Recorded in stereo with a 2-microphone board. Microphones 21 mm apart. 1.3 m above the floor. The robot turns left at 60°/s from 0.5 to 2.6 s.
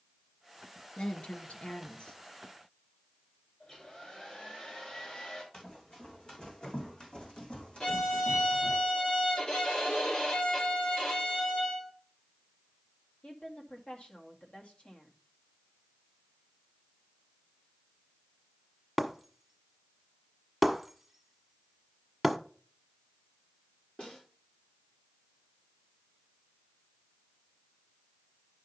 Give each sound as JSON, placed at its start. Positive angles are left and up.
{"t": 1.0, "sound": "a woman speaking", "azimuth_deg": 120, "distance_m": 1.9}
{"t": 3.6, "sound": "a hair dryer", "side_deg": 50, "distance_m": 5.0}
{"t": 5.5, "sound": "running footsteps", "side_deg": 45, "distance_m": 5.0}
{"t": 7.8, "sound": "a violin", "side_deg": 70, "distance_m": 3.0}
{"t": 13.2, "sound": "a woman speaking", "side_deg": 80, "distance_m": 2.0}
{"t": 19.0, "sound": "breaking glass", "side_deg": 0, "distance_m": 1.1}
{"t": 24.0, "sound": "a snare drum", "side_deg": 80, "distance_m": 4.5}